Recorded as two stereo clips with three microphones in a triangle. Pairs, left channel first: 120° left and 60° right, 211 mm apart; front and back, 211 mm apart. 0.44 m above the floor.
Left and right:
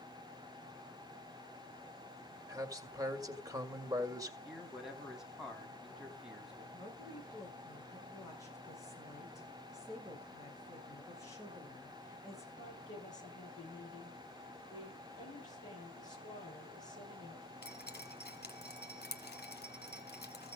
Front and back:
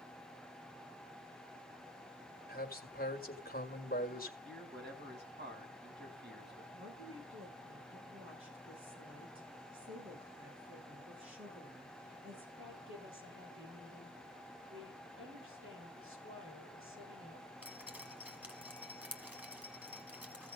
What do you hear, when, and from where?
2.5 s a man speaking: 5° left, 1.6 m
4.5 s a man speaking: 150° right, 3.5 m
6.7 s a woman speaking: 165° right, 8.5 m
12.6 s a woman speaking: 170° right, 8.5 m
17.6 s dripping: 100° left, 2.5 m